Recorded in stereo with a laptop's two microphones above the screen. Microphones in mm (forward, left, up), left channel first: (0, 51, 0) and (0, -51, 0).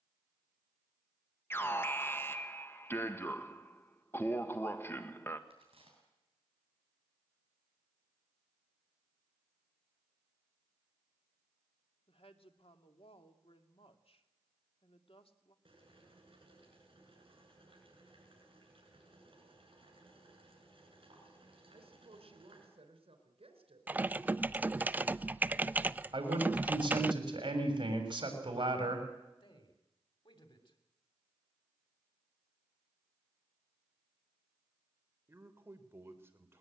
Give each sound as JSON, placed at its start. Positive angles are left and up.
{"t": 1.5, "sound": "an alarm", "side_deg": 20, "distance_m": 1.6}
{"t": 5.5, "sound": "a crack", "side_deg": -65, "distance_m": 8.5}
{"t": 12.1, "sound": "a woman speaking", "side_deg": 70, "distance_m": 2.5}
{"t": 15.7, "sound": "boiling", "side_deg": -60, "distance_m": 9.0}
{"t": 21.7, "sound": "a woman speaking", "side_deg": -70, "distance_m": 4.5}
{"t": 23.9, "sound": "typing on a keyboard", "side_deg": -15, "distance_m": 0.5}
{"t": 26.1, "sound": "a man speaking", "side_deg": -50, "distance_m": 6.5}
{"t": 29.4, "sound": "a man speaking", "side_deg": 55, "distance_m": 3.0}
{"t": 35.3, "sound": "a man speaking", "side_deg": -25, "distance_m": 3.5}